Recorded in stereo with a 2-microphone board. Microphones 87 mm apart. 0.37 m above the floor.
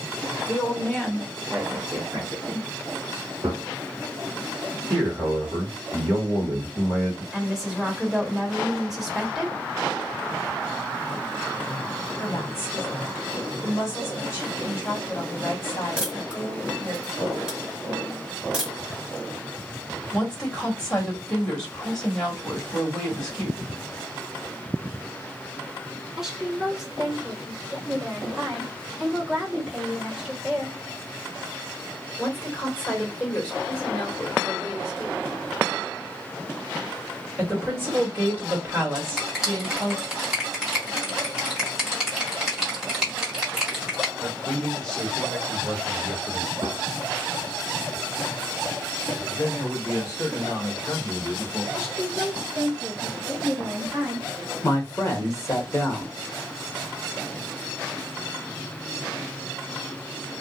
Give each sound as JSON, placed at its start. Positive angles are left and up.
{"t": 0.5, "sound": "a woman speaking", "side_deg": 35, "distance_m": 0.9}
{"t": 3.4, "sound": "a gunshot", "side_deg": -50, "distance_m": 1.4}
{"t": 4.9, "sound": "a man speaking", "side_deg": 15, "distance_m": 1.6}
{"t": 7.3, "sound": "a woman speaking", "side_deg": -5, "distance_m": 1.4}
{"t": 12.2, "sound": "a woman speaking", "side_deg": 30, "distance_m": 1.4}
{"t": 16.0, "sound": "a camera shutter", "side_deg": -10, "distance_m": 1.7}
{"t": 20.1, "sound": "a woman speaking", "side_deg": 5, "distance_m": 1.7}
{"t": 26.2, "sound": "a woman speaking", "side_deg": -5, "distance_m": 1.4}
{"t": 32.2, "sound": "a woman speaking", "side_deg": 25, "distance_m": 1.8}
{"t": 37.4, "sound": "a woman speaking", "side_deg": -25, "distance_m": 1.4}
{"t": 39.0, "sound": "a finger snap", "side_deg": 0, "distance_m": 1.8}
{"t": 44.2, "sound": "a man speaking", "side_deg": 10, "distance_m": 1.6}
{"t": 46.6, "sound": "a gunshot", "side_deg": -75, "distance_m": 0.8}
{"t": 49.2, "sound": "a man speaking", "side_deg": 35, "distance_m": 1.0}
{"t": 51.7, "sound": "a woman speaking", "side_deg": -15, "distance_m": 1.7}
{"t": 54.6, "sound": "a man speaking", "side_deg": 30, "distance_m": 0.9}